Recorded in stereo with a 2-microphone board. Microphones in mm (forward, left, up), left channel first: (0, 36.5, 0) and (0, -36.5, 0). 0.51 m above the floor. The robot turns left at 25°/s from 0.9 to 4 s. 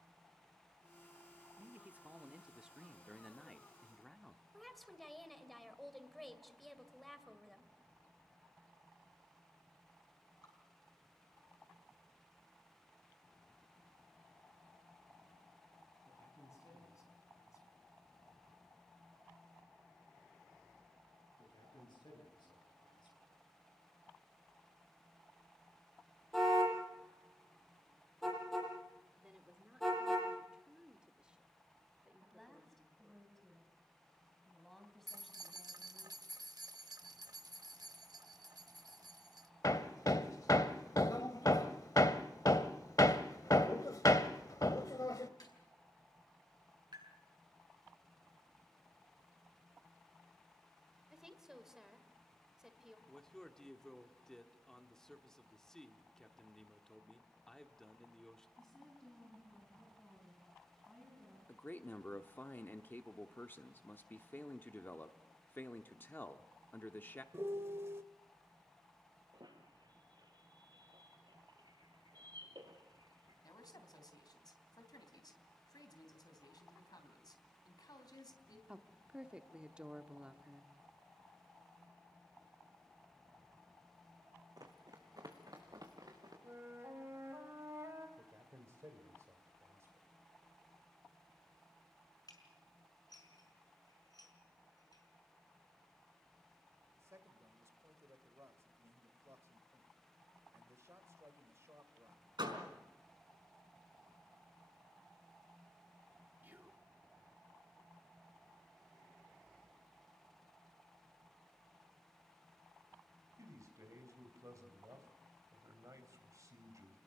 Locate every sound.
1.6 s a man speaking: 130° right, 0.7 m; by 4.4 s 170° left, 0.7 m
4.5 s a woman speaking: centre (ahead or behind), 2.0 m
10.4 s dripping: 55° left (ahead or behind), 4 m
16.1 s a man speaking: 45° left (ahead or behind), 6 m
21.4 s a man speaking: 80° left, 9.5 m
26.3 s a car horn: 5° left (ahead or behind), 7.5 m
29.2 s a woman speaking: 10° right (ahead or behind), 1.5 m
32.2 s a woman speaking: 5° left (ahead or behind), 3.5 m
35.1 s keys jangling: 55° right (ahead or behind), 0.8 m
39.6 s hammering: 50° left (ahead or behind), 1.0 m
45.4 s a snare drum: 60° left (ahead or behind), 5 m
46.9 s tapping: 75° right (ahead or behind), 6 m
51.1 s a woman speaking: 5° right (ahead or behind), 2.5 m
53.1 s a man speaking: 5° left (ahead or behind), 1.5 m
58.6 s a woman speaking: 5° left (ahead or behind), 4.5 m
61.5 s a man speaking: 25° left (ahead or behind), 0.8 m
67.3 s a piano: 35° right (ahead or behind), 0.9 m
69.3 s a squeak: 75° right (ahead or behind), 4 m
73.4 s a man speaking: 60° left (ahead or behind), 3 m
78.7 s a woman speaking: 15° right (ahead or behind), 1.0 m
84.6 s running footsteps: 55° right (ahead or behind), 2.5 m; by 86.3 s 60° right (ahead or behind), 4.5 m
86.4 s a flute: 35° right (ahead or behind), 2.5 m
88.2 s a man speaking: 40° right (ahead or behind), 2.5 m
92.3 s dishes clattering: 60° left (ahead or behind), 4.5 m
97.0 s a man speaking: 40° right (ahead or behind), 1.8 m
102.4 s a door slam: 80° right, 4.5 m
106.4 s whispering: 30° right (ahead or behind), 0.8 m
113.4 s a man speaking: 45° right (ahead or behind), 3.5 m